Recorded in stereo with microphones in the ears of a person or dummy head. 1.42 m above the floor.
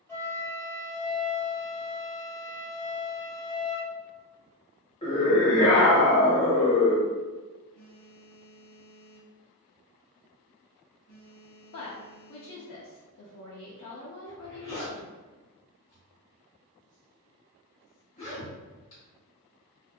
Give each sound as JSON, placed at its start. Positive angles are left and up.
{"t": 0.1, "sound": "a flute", "side_deg": 10, "distance_m": 1.4}
{"t": 5.0, "sound": "a scream", "side_deg": 30, "distance_m": 0.8}
{"t": 7.7, "sound": "a phone buzzing", "side_deg": 20, "distance_m": 1.7}
{"t": 11.7, "sound": "a woman speaking", "side_deg": 65, "distance_m": 0.6}
{"t": 14.3, "sound": "a zipper", "side_deg": 30, "distance_m": 1.5}